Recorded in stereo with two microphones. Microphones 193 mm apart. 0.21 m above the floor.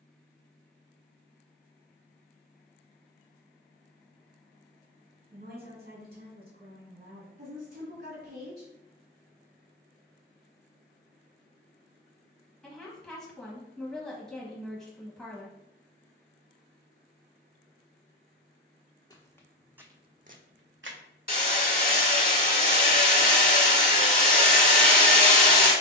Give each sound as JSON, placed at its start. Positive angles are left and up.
{"t": 5.3, "sound": "a woman speaking", "side_deg": -55, "distance_m": 2.0}
{"t": 7.4, "sound": "a woman speaking", "side_deg": -50, "distance_m": 1.7}
{"t": 12.6, "sound": "a woman speaking", "side_deg": 5, "distance_m": 1.0}
{"t": 19.1, "sound": "footsteps", "side_deg": 20, "distance_m": 0.9}
{"t": 21.3, "sound": "hammering", "side_deg": 50, "distance_m": 1.3}